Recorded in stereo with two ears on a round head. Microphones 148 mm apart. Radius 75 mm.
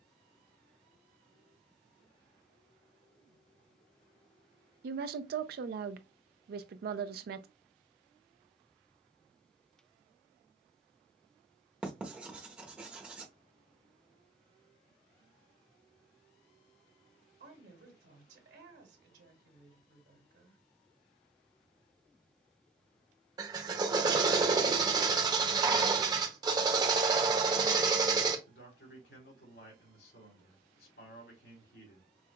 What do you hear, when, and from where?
4.8 s a woman speaking: 60° right (ahead or behind), 0.5 m
11.8 s writing: 5° right (ahead or behind), 0.8 m
17.4 s a woman speaking: 65° right (ahead or behind), 1.9 m
23.4 s a drill: 25° right (ahead or behind), 0.7 m
28.5 s a man speaking: 65° left (ahead or behind), 3 m